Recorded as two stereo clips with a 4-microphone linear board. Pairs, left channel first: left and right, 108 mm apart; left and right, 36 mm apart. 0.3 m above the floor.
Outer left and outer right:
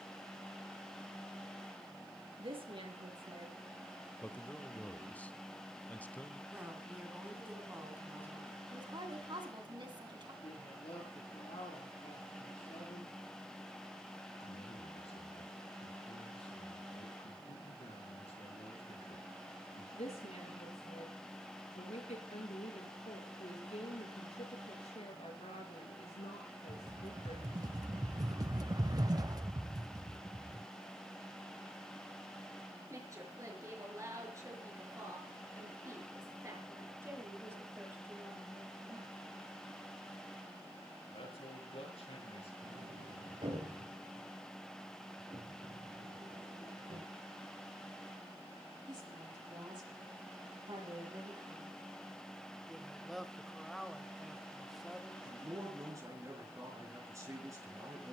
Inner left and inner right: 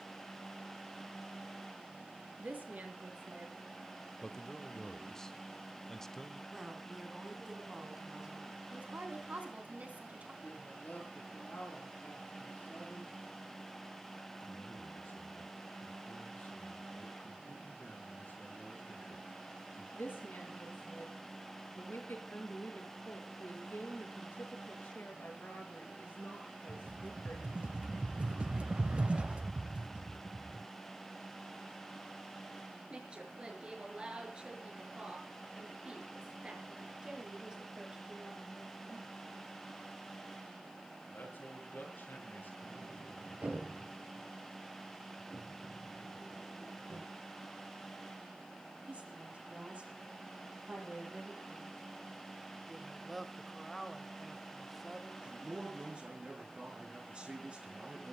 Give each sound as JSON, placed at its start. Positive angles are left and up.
{"t": 2.4, "sound": "a woman speaking", "side_deg": -55, "distance_m": 3.5}
{"t": 4.2, "sound": "a man speaking", "side_deg": 15, "distance_m": 1.0}
{"t": 6.5, "sound": "a woman speaking", "side_deg": -15, "distance_m": 3.5}
{"t": 8.7, "sound": "a woman speaking", "side_deg": -45, "distance_m": 3.5}
{"t": 10.4, "sound": "a man speaking", "side_deg": 55, "distance_m": 5.0}
{"t": 14.4, "sound": "a man speaking", "side_deg": 65, "distance_m": 3.5}
{"t": 19.9, "sound": "a woman speaking", "side_deg": 75, "distance_m": 6.5}
{"t": 26.7, "sound": "a rattle", "side_deg": -35, "distance_m": 0.7}
{"t": 32.9, "sound": "a woman speaking", "side_deg": -30, "distance_m": 5.5}
{"t": 37.0, "sound": "a woman speaking", "side_deg": -20, "distance_m": 5.5}
{"t": 41.1, "sound": "a man speaking", "side_deg": 70, "distance_m": 5.5}
{"t": 42.6, "sound": "a sliding door", "side_deg": -50, "distance_m": 6.0}
{"t": 48.9, "sound": "a woman speaking", "side_deg": -45, "distance_m": 8.5}
{"t": 52.7, "sound": "a man speaking", "side_deg": 0, "distance_m": 1.1}
{"t": 55.2, "sound": "a man speaking", "side_deg": -30, "distance_m": 5.0}